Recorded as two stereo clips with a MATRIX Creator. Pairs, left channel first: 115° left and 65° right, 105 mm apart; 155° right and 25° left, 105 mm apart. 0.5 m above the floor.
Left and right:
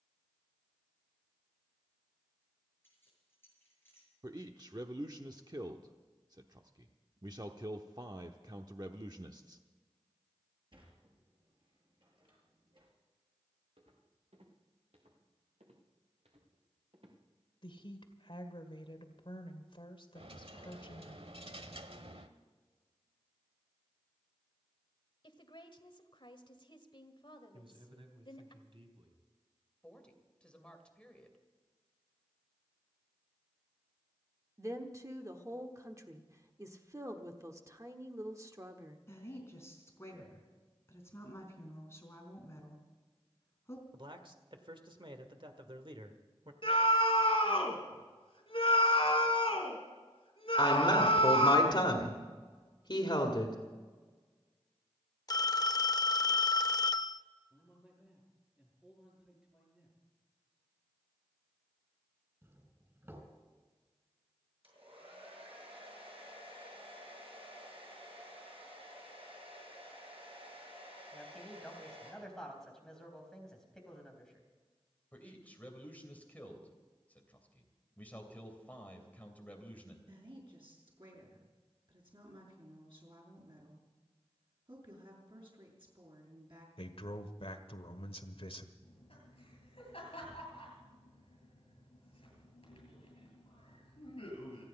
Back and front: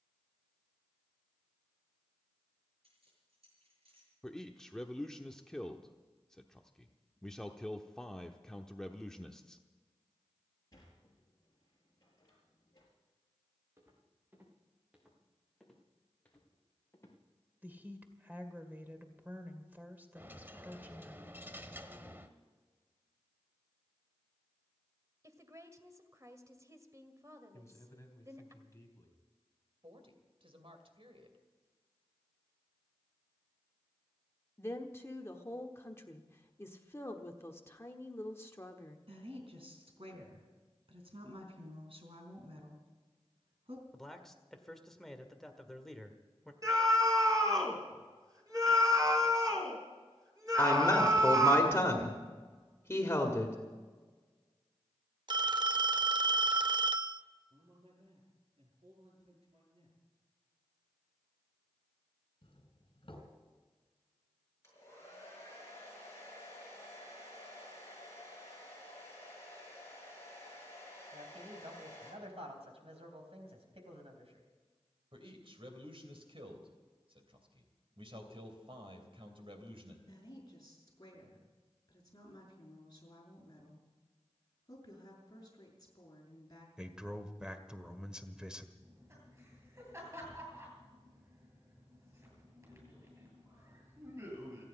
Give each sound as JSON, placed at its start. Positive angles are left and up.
{"t": 2.8, "sound": "keys jangling", "azimuth_deg": 45, "distance_m": 7.5}
{"t": 4.2, "sound": "a man speaking", "azimuth_deg": -75, "distance_m": 0.8}
{"t": 10.7, "sound": "a sliding door", "azimuth_deg": -105, "distance_m": 5.5}
{"t": 13.8, "sound": "footsteps", "azimuth_deg": -40, "distance_m": 5.5}
{"t": 17.6, "sound": "a woman speaking", "azimuth_deg": 90, "distance_m": 2.0}
{"t": 20.1, "sound": "a dropped coin", "azimuth_deg": -45, "distance_m": 1.2}
{"t": 25.2, "sound": "a woman speaking", "azimuth_deg": 80, "distance_m": 1.8}
{"t": 27.5, "sound": "a man speaking", "azimuth_deg": -95, "distance_m": 3.5}
{"t": 29.8, "sound": "a woman speaking", "azimuth_deg": 35, "distance_m": 2.5}
{"t": 34.6, "sound": "a woman speaking", "azimuth_deg": -105, "distance_m": 1.3}
{"t": 39.1, "sound": "a woman speaking", "azimuth_deg": 50, "distance_m": 4.0}
{"t": 43.9, "sound": "a man speaking", "azimuth_deg": -70, "distance_m": 1.8}
{"t": 46.6, "sound": "a scream", "azimuth_deg": 75, "distance_m": 4.5}
{"t": 50.6, "sound": "a woman speaking", "azimuth_deg": 140, "distance_m": 1.9}
{"t": 55.3, "sound": "a phone ringing", "azimuth_deg": 60, "distance_m": 0.6}
{"t": 57.5, "sound": "a man speaking", "azimuth_deg": 15, "distance_m": 8.0}
{"t": 62.4, "sound": "a doorbell", "azimuth_deg": -130, "distance_m": 4.0}
{"t": 64.6, "sound": "a hair dryer", "azimuth_deg": -95, "distance_m": 7.0}
{"t": 71.1, "sound": "a man speaking", "azimuth_deg": 30, "distance_m": 4.0}
{"t": 75.1, "sound": "a man speaking", "azimuth_deg": 40, "distance_m": 3.0}
{"t": 80.1, "sound": "a woman speaking", "azimuth_deg": -105, "distance_m": 6.0}
{"t": 86.8, "sound": "a man speaking", "azimuth_deg": 105, "distance_m": 1.5}
{"t": 88.8, "sound": "laughter", "azimuth_deg": 85, "distance_m": 9.5}